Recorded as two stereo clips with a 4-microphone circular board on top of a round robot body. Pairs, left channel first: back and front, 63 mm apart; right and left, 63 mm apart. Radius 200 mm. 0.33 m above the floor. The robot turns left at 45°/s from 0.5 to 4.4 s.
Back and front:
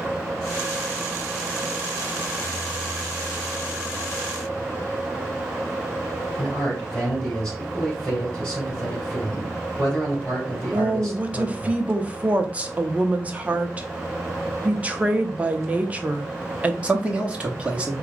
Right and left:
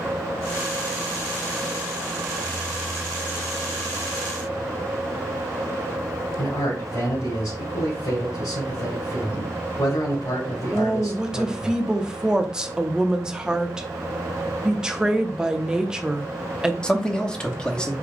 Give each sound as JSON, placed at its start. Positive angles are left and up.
{"t": 6.4, "sound": "a man speaking", "azimuth_deg": -100, "distance_m": 2.5}
{"t": 10.7, "sound": "a woman speaking", "azimuth_deg": 30, "distance_m": 1.0}
{"t": 16.8, "sound": "a man speaking", "azimuth_deg": -35, "distance_m": 1.5}